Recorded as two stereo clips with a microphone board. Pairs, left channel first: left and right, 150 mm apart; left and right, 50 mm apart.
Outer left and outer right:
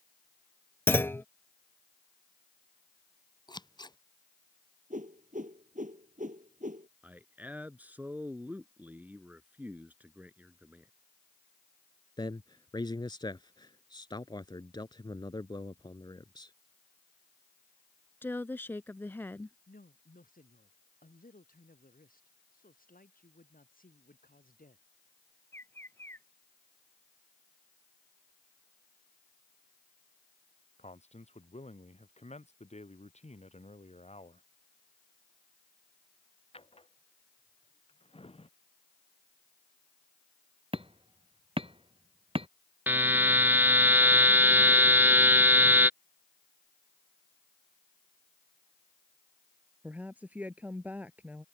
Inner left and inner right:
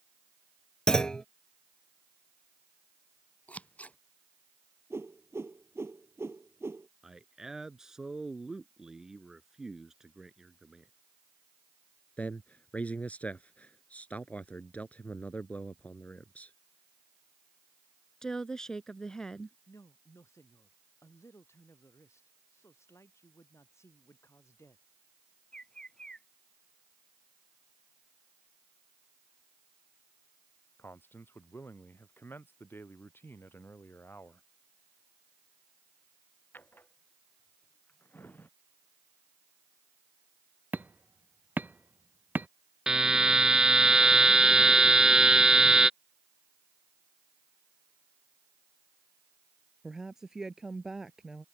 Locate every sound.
0.9 s a clunk: 15° left (ahead or behind)
3.5 s scissors: 30° left (ahead or behind)
4.9 s a whoosh: 60° right (ahead or behind)
7.0 s a man speaking: 10° right (ahead or behind)
12.2 s a man speaking: 30° left (ahead or behind)
18.2 s a woman speaking: 15° left (ahead or behind)
19.7 s a woman speaking: 70° left (ahead or behind)
25.5 s a bird: 15° left (ahead or behind)
30.8 s a man speaking: 50° left (ahead or behind)
36.5 s a drawer: 40° left (ahead or behind)
40.7 s hammering: 40° right (ahead or behind)
42.9 s a buzzer: 15° right (ahead or behind)
49.8 s a woman speaking: 10° right (ahead or behind)